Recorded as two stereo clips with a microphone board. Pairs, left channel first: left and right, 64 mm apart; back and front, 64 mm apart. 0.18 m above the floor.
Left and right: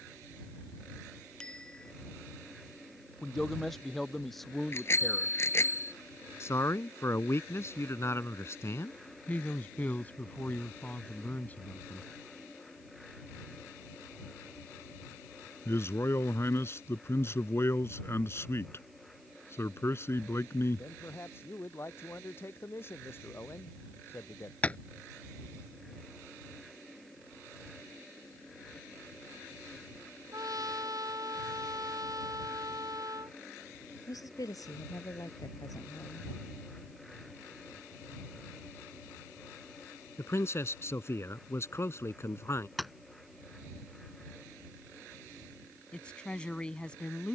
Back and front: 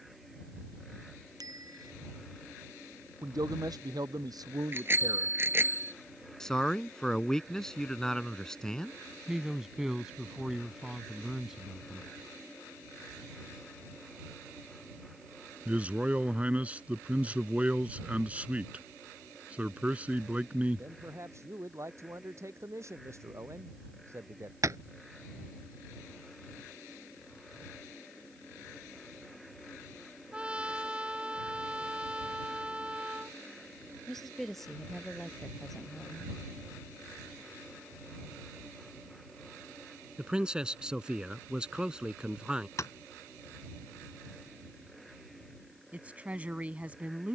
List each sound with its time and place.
1.4 s a bicycle bell: 15° left
3.2 s a man speaking: 5° left
4.7 s a bicycle bell: 50° left
6.4 s a man speaking: 100° left
9.3 s a man speaking: 70° left
15.7 s a man speaking: 60° left
20.8 s a man speaking: 40° left
24.6 s tapping: 25° left
30.3 s a trumpet: 75° right
34.1 s a woman speaking: 90° left
40.2 s a man speaking: 70° left
42.8 s tapping: straight behind
45.9 s a woman speaking: 35° left